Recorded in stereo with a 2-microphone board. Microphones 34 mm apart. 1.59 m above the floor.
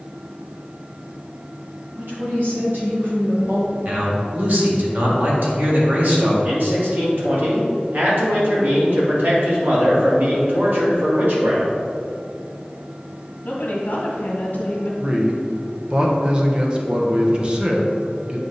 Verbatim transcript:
Which one he said to you from the boat? Now, Lucy did not like to hear that Greystoke. In sixteen twenty, had to intervene to protect his mother from being tortured for witchcraft. Nobody thought of Hannah till you men. Three, but as against what we've just said, it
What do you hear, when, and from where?
2.0 s a woman speaking: 80° right, 2 m
3.8 s a man speaking: 55° right (ahead or behind), 1.6 m
6.4 s a man speaking: 65° right (ahead or behind), 2 m
13.4 s a woman speaking: 60° left (ahead or behind), 1.5 m
15.0 s a man speaking: 30° right (ahead or behind), 0.9 m